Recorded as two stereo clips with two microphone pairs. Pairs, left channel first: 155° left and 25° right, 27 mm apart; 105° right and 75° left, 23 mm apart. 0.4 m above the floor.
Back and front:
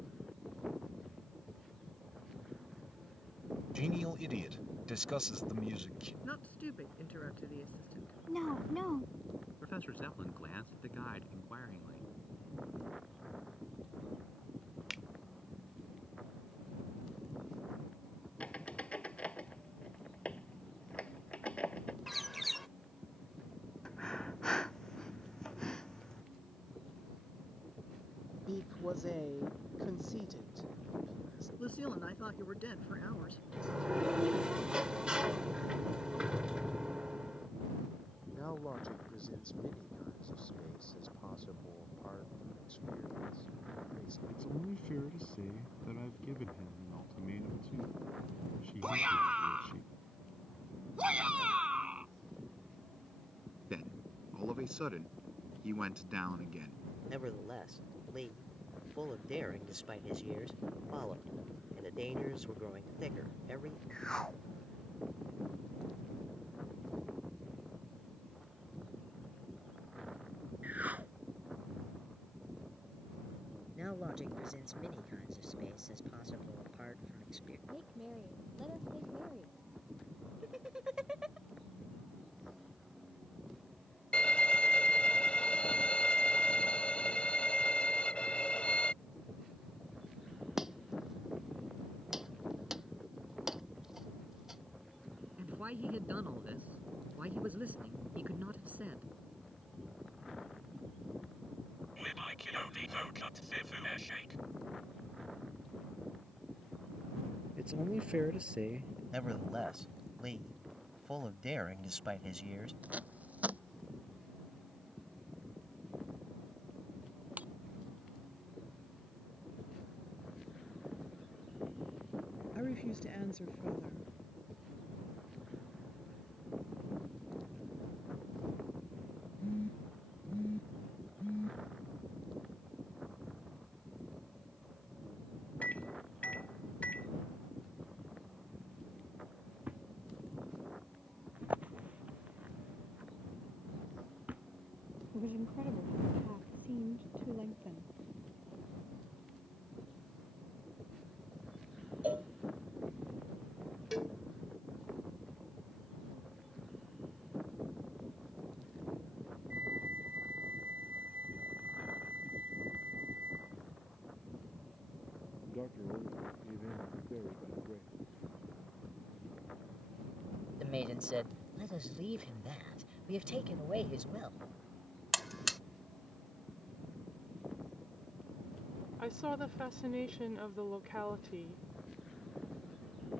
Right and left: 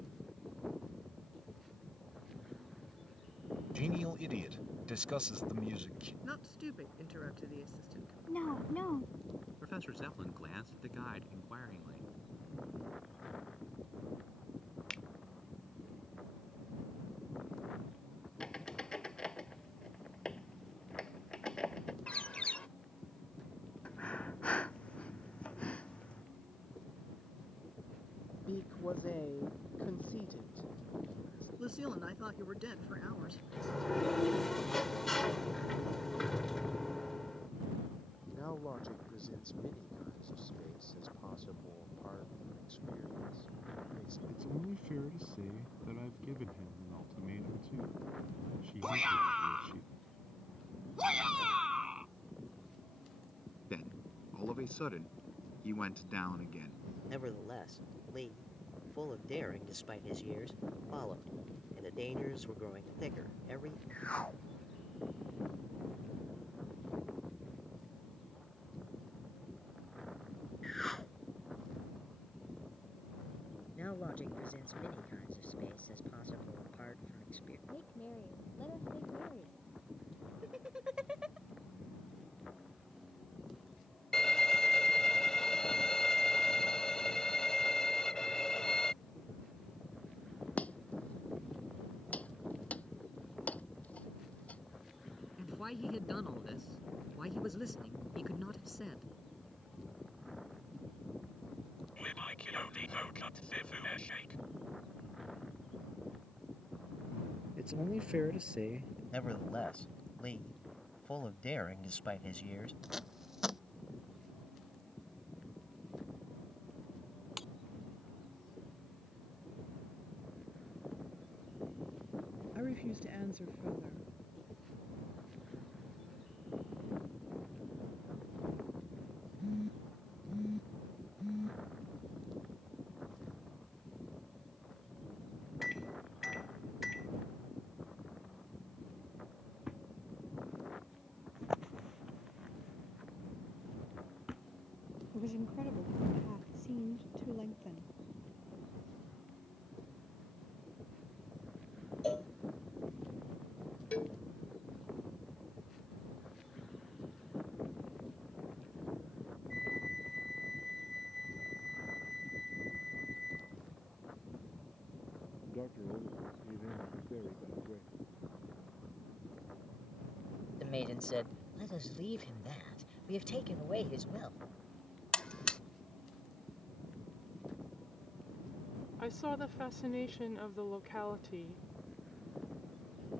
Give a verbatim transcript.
Genial idiot discusses the music. Not stupid, interrupted the assistant. No, no. Professor Zeppelin glanced at the guide inquiringly. Beak was a conceited. Lucille and I thought you were dead for hours. Now logic presents many kinds of space as possible apart from experience. It's only fair to say that I've given him an ultimatum too. She hates it, Then, all of a sudden, he went down again. Nevertheless, Lee, full of daring despite his years, followed, and the dangers were growing thicker every... Now logic presents many kinds of space as possible apart from experience. Make merry. Let us make merry. And why he had done all this, why he was listening, he could not have said. It's only fair to say. Nevertheless, Lee, full of daring despite his years. I refuse to answer further. It was incredible how the path seemed to lengthen. Doctor Olson gave in with a very bad grace. The maiden said, "Let us leave him that. We have taken away his will." I saw the fascination of the locality.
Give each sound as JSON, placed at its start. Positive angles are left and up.
{"t": 3.8, "sound": "a man speaking", "azimuth_deg": 45}
{"t": 6.2, "sound": "a woman speaking", "azimuth_deg": 140}
{"t": 8.3, "sound": "a woman speaking", "azimuth_deg": -120}
{"t": 9.6, "sound": "a man speaking", "azimuth_deg": 165}
{"t": 14.9, "sound": "a finger snap", "azimuth_deg": -105}
{"t": 18.4, "sound": "a squeak", "azimuth_deg": -160}
{"t": 22.1, "sound": "a bird", "azimuth_deg": -115}
{"t": 23.9, "sound": "breathing", "azimuth_deg": -135}
{"t": 28.5, "sound": "a man speaking", "azimuth_deg": -100}
{"t": 31.6, "sound": "a woman speaking", "azimuth_deg": 130}
{"t": 33.5, "sound": "a sliding door", "azimuth_deg": -40}
{"t": 38.3, "sound": "a man speaking", "azimuth_deg": -150}
{"t": 44.3, "sound": "a man speaking", "azimuth_deg": 115}
{"t": 48.8, "sound": "a shout", "azimuth_deg": 25}
{"t": 53.7, "sound": "a man speaking", "azimuth_deg": -75}
{"t": 57.1, "sound": "a man speaking", "azimuth_deg": -50}
{"t": 63.9, "sound": "a whoosh", "azimuth_deg": -135}
{"t": 70.6, "sound": "a whoosh", "azimuth_deg": -25}
{"t": 73.8, "sound": "a man speaking", "azimuth_deg": -90}
{"t": 77.7, "sound": "a woman speaking", "azimuth_deg": -95}
{"t": 80.4, "sound": "laughter", "azimuth_deg": 35}
{"t": 84.1, "sound": "a violin", "azimuth_deg": -165}
{"t": 90.6, "sound": "chopping", "azimuth_deg": -95}
{"t": 95.4, "sound": "a man speaking", "azimuth_deg": -10}
{"t": 102.0, "sound": "whispering", "azimuth_deg": -105}
{"t": 107.6, "sound": "a man speaking", "azimuth_deg": 30}
{"t": 109.1, "sound": "a man speaking", "azimuth_deg": -85}
{"t": 112.8, "sound": "tape being pulled", "azimuth_deg": 0}
{"t": 117.4, "sound": "a ringtone", "azimuth_deg": -5}
{"t": 122.5, "sound": "a woman speaking", "azimuth_deg": 105}
{"t": 129.4, "sound": "a phone buzzing", "azimuth_deg": 165}
{"t": 135.6, "sound": "a microwave", "azimuth_deg": 155}
{"t": 139.7, "sound": "a thud", "azimuth_deg": 5}
{"t": 145.1, "sound": "a woman speaking", "azimuth_deg": -25}
{"t": 152.0, "sound": "a cowbell", "azimuth_deg": -40}
{"t": 153.9, "sound": "a cowbell", "azimuth_deg": -100}
{"t": 159.5, "sound": "a flute", "azimuth_deg": -20}
{"t": 165.5, "sound": "a man speaking", "azimuth_deg": -125}
{"t": 170.6, "sound": "a man speaking", "azimuth_deg": -60}
{"t": 175.1, "sound": "a buzzer", "azimuth_deg": -110}
{"t": 179.0, "sound": "a woman speaking", "azimuth_deg": -30}